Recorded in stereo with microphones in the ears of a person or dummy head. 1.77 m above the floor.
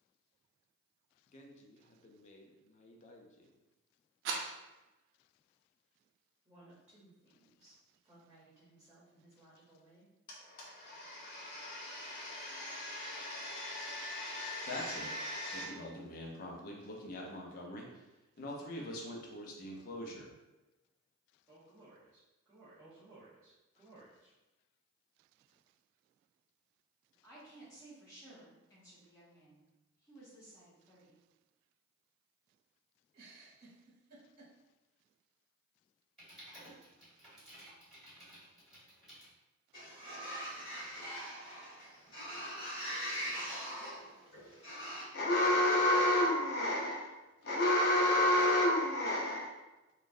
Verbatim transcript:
Genji had been made Naidaiji. One of two things, thought Raggy to himself in his logical way. That's it, said the elder man promptly, looking at Montgomery, and all three of us went towards the enclosure. Oh, glorious, glorious, oh, glorious, glorious. I can't say for sure, answered the young man. He was this side of thirty.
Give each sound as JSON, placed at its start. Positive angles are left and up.
{"t": 1.3, "sound": "a man speaking", "side_deg": 35, "distance_m": 0.5}
{"t": 4.2, "sound": "a rattle", "side_deg": -70, "distance_m": 0.6}
{"t": 6.5, "sound": "a woman speaking", "side_deg": -5, "distance_m": 0.8}
{"t": 10.3, "sound": "a blender", "side_deg": 50, "distance_m": 0.8}
{"t": 14.7, "sound": "a man speaking", "side_deg": 45, "distance_m": 0.7}
{"t": 21.5, "sound": "a man speaking", "side_deg": -25, "distance_m": 1.0}
{"t": 22.8, "sound": "a man speaking", "side_deg": -25, "distance_m": 1.2}
{"t": 27.2, "sound": "a woman speaking", "side_deg": 15, "distance_m": 1.7}
{"t": 33.1, "sound": "a giggle", "side_deg": -55, "distance_m": 1.5}
{"t": 36.2, "sound": "typing on a keyboard", "side_deg": -5, "distance_m": 1.9}
{"t": 39.7, "sound": "a sliding door", "side_deg": 60, "distance_m": 1.9}
{"t": 45.1, "sound": "an alarm", "side_deg": 55, "distance_m": 0.8}